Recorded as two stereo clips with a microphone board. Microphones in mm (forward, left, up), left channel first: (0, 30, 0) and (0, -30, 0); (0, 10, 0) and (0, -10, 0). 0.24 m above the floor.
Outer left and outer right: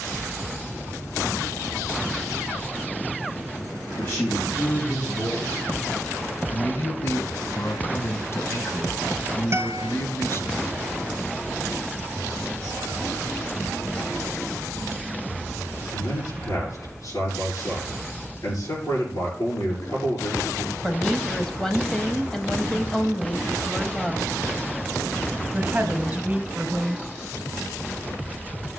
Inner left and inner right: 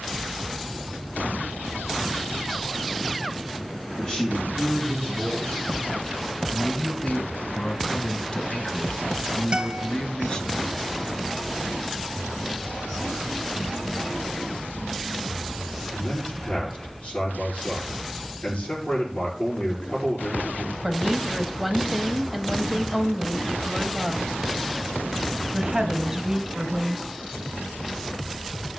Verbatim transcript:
She was hearing his voice. Immediately upon coming to the entrance, we were really stunned. Then cast side by side, and separated by only a couple of inches. For me there is one thing, and one thing only, your love. The heavens weep for him.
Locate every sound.
4.0 s a man speaking: 35° left (ahead or behind), 5.5 m; by 5.7 s 25° left (ahead or behind), 5.5 m
6.5 s a man speaking: 45° left (ahead or behind), 1.3 m
9.5 s a guitar: 50° right (ahead or behind), 0.8 m
15.9 s a man speaking: 70° left (ahead or behind), 5.5 m
20.8 s a woman speaking: 10° left (ahead or behind), 1.0 m
25.5 s a woman speaking: 30° right (ahead or behind), 1.6 m